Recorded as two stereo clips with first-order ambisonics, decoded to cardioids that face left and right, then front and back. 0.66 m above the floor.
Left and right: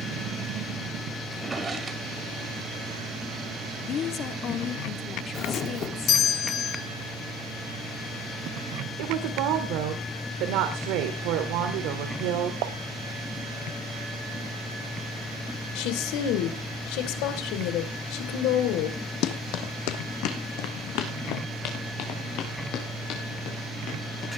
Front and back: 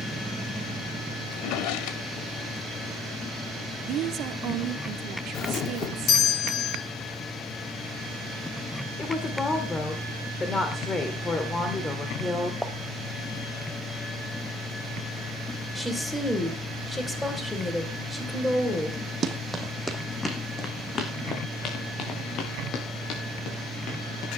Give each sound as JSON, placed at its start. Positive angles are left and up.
{"t": 1.3, "sound": "a drawer", "azimuth_deg": -15, "distance_m": 1.6}
{"t": 3.9, "sound": "a woman speaking", "azimuth_deg": 140, "distance_m": 1.0}
{"t": 5.3, "sound": "a doorbell", "azimuth_deg": 45, "distance_m": 1.6}
{"t": 9.0, "sound": "a woman speaking", "azimuth_deg": -75, "distance_m": 1.9}
{"t": 12.6, "sound": "a pop", "azimuth_deg": -90, "distance_m": 0.8}
{"t": 15.8, "sound": "a woman speaking", "azimuth_deg": 85, "distance_m": 3.0}
{"t": 19.2, "sound": "running footsteps", "azimuth_deg": 115, "distance_m": 1.9}